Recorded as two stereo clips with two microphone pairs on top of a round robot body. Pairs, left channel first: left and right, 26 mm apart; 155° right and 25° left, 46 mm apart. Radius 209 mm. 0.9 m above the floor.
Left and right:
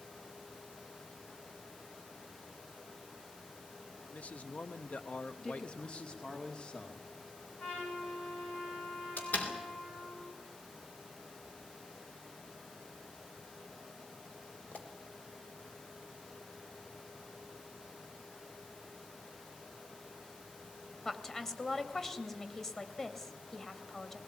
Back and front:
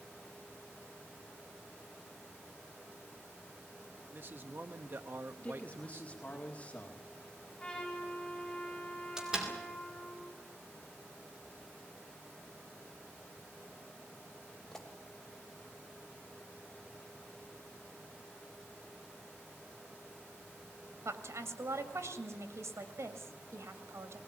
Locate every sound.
4.1 s a man speaking: 70° left, 1.2 m
5.4 s a man speaking: 150° left, 2.5 m
7.6 s a trumpet: 130° left, 10 m
9.2 s a door slam: 100° left, 4 m
14.7 s a pop: 125° left, 1.5 m
21.1 s a woman speaking: 25° left, 2.5 m